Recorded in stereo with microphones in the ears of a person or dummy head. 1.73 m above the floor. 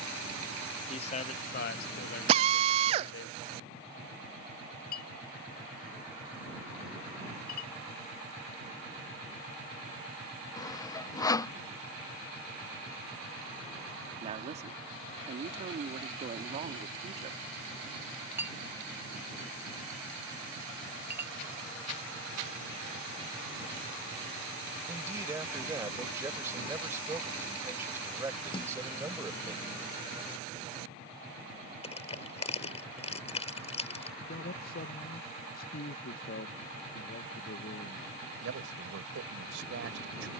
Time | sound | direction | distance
0.9 | a man speaking | 35° left (ahead or behind) | ?
2.3 | a drill | 35° right (ahead or behind) | ?
4.9 | a clink | 55° left (ahead or behind) | ?
10.6 | sawing | 20° left (ahead or behind) | ?
14.2 | a woman speaking | 40° right (ahead or behind) | ?
18.4 | a clink | 10° right (ahead or behind) | ?
24.9 | a man speaking | 15° right (ahead or behind) | ?
28.5 | a snare drum | 25° left (ahead or behind) | ?
31.8 | crushing | 35° left (ahead or behind) | ?
34.2 | a man speaking | 50° left (ahead or behind) | ?
38.4 | a man speaking | 80° right | ?